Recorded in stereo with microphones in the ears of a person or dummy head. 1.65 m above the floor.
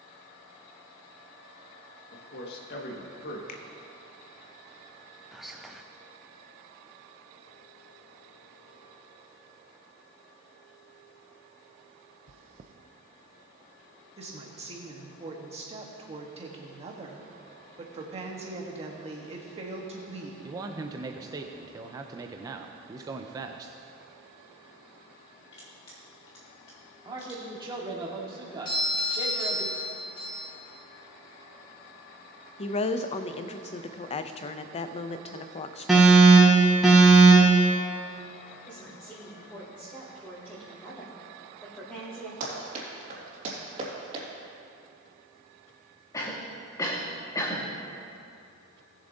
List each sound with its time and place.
2.1 s a man speaking: 65° left (ahead or behind), 1.6 m
3.5 s a finger snap: 45° left (ahead or behind), 0.7 m
5.3 s whispering: 5° right (ahead or behind), 0.6 m
12.3 s chewing: 40° right (ahead or behind), 0.6 m
14.2 s a woman speaking: 35° right (ahead or behind), 1.3 m
20.4 s a man speaking: 20° right (ahead or behind), 0.6 m
25.5 s crushing: 25° left (ahead or behind), 1.7 m
27.1 s a man speaking: 25° right (ahead or behind), 1.6 m
28.6 s a doorbell: 20° left (ahead or behind), 3.5 m
32.6 s a woman speaking: 30° left (ahead or behind), 0.5 m
35.9 s an alarm: 5° right (ahead or behind), 3 m
38.6 s a woman speaking: 10° left (ahead or behind), 2.5 m
42.4 s running footsteps: 55° right (ahead or behind), 3 m; by 44.2 s 30° right (ahead or behind), 3.5 m
46.1 s a cough: 15° left (ahead or behind), 1.6 m